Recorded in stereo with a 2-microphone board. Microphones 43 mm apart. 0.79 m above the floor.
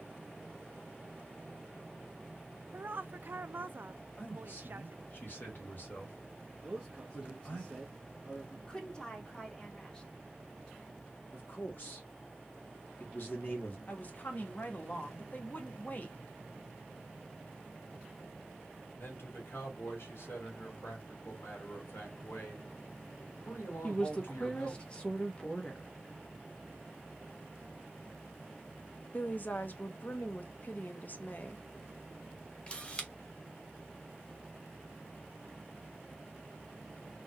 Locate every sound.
2.7 s a woman speaking: 50° right (ahead or behind), 0.5 m
4.2 s a man speaking: 50° left (ahead or behind), 2.5 m
6.6 s a man speaking: 5° left (ahead or behind), 1.4 m
8.7 s a woman speaking: 20° left (ahead or behind), 1.8 m
11.3 s a man speaking: 50° left (ahead or behind), 1.6 m
13.9 s a woman speaking: 40° left (ahead or behind), 1.1 m
19.0 s a man speaking: 65° left (ahead or behind), 2.5 m
23.8 s a woman speaking: 25° left (ahead or behind), 1.2 m
29.1 s a woman speaking: 45° left (ahead or behind), 0.7 m
32.7 s a camera shutter: 25° left (ahead or behind), 1.0 m